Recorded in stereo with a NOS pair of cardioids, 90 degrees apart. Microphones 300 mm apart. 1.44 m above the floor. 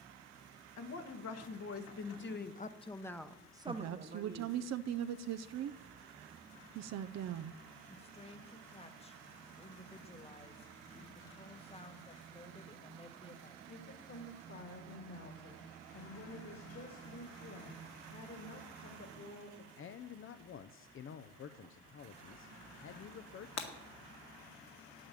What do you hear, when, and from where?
0.8 s a woman speaking: 65° left, 1.8 m; by 4.5 s 40° right, 1.3 m
3.7 s a woman speaking: 65° right, 0.6 m
7.9 s a woman speaking: 20° left, 1.6 m
13.6 s a woman speaking: 50° left, 2 m
19.8 s a man speaking: 45° left, 0.7 m
23.6 s breaking glass: 65° left, 2.0 m